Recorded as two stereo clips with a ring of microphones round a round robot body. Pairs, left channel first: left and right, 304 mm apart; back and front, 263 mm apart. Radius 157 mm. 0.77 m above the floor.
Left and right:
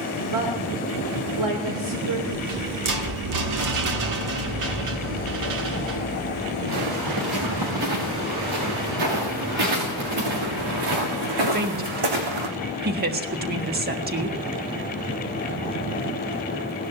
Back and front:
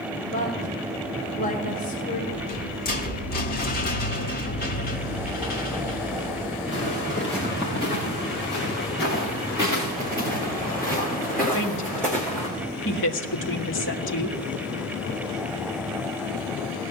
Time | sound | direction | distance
0.2 | a woman speaking | 110° right | 2 m
2.3 | a rattle | 120° right | 1.4 m
6.7 | footsteps | 105° right | 9.5 m
11.5 | a woman speaking | 145° right | 1.7 m